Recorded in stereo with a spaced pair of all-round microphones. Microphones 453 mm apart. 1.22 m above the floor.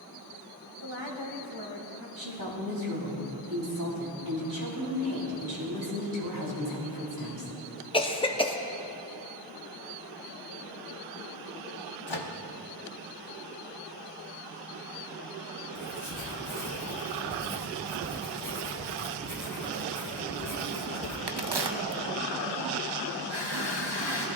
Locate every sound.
0.8 s a woman speaking: 60° right (ahead or behind), 2 m; by 2.1 s 80° right, 3 m
2.2 s a woman speaking: 50° right (ahead or behind), 3.5 m
7.9 s a cough: 10° left (ahead or behind), 0.7 m
12.1 s a microwave: 80° left, 1.1 m
15.8 s writing: 40° right (ahead or behind), 2.5 m
21.3 s a crack: 60° right (ahead or behind), 0.7 m
23.3 s crushing: 60° right (ahead or behind), 2.5 m